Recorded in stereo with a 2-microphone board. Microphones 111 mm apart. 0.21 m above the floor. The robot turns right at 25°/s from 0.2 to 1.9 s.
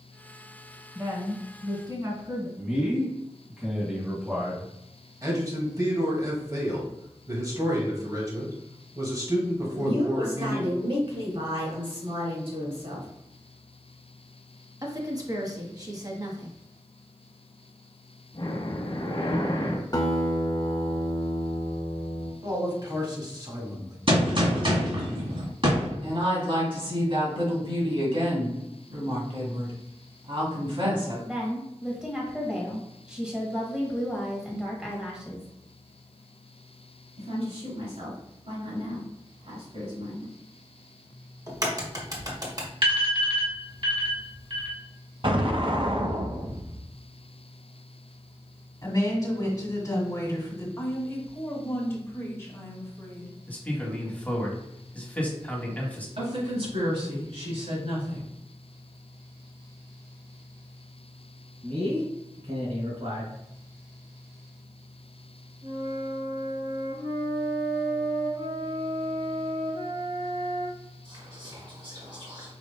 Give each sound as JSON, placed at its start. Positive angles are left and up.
{"t": 0.9, "sound": "a woman speaking", "side_deg": -20, "distance_m": 1.8}
{"t": 2.6, "sound": "a man speaking", "side_deg": -10, "distance_m": 1.8}
{"t": 5.2, "sound": "a man speaking", "side_deg": -30, "distance_m": 1.7}
{"t": 9.7, "sound": "a woman speaking", "side_deg": -50, "distance_m": 2.0}
{"t": 14.8, "sound": "a woman speaking", "side_deg": -35, "distance_m": 1.1}
{"t": 18.3, "sound": "breathing", "side_deg": 45, "distance_m": 0.8}
{"t": 19.9, "sound": "a guitar", "side_deg": 35, "distance_m": 0.8}
{"t": 22.4, "sound": "a man speaking", "side_deg": -35, "distance_m": 1.5}
{"t": 24.1, "sound": "a gunshot", "side_deg": -50, "distance_m": 2.5}
{"t": 26.0, "sound": "a woman speaking", "side_deg": -50, "distance_m": 2.5}
{"t": 31.3, "sound": "a woman speaking", "side_deg": -5, "distance_m": 1.5}
{"t": 37.2, "sound": "a woman speaking", "side_deg": -60, "distance_m": 2.5}
{"t": 41.5, "sound": "a crack", "side_deg": -35, "distance_m": 1.3}
{"t": 42.8, "sound": "an alarm", "side_deg": -50, "distance_m": 1.3}
{"t": 45.2, "sound": "an explosion", "side_deg": -50, "distance_m": 0.7}
{"t": 48.8, "sound": "a woman speaking", "side_deg": 30, "distance_m": 1.9}
{"t": 50.8, "sound": "a woman speaking", "side_deg": 20, "distance_m": 1.4}
{"t": 53.5, "sound": "a man speaking", "side_deg": 15, "distance_m": 1.3}
{"t": 56.2, "sound": "a woman speaking", "side_deg": -60, "distance_m": 2.5}
{"t": 61.6, "sound": "a man speaking", "side_deg": -60, "distance_m": 2.0}
{"t": 65.6, "sound": "a flute", "side_deg": -60, "distance_m": 2.5}
{"t": 71.0, "sound": "whispering", "side_deg": -45, "distance_m": 1.7}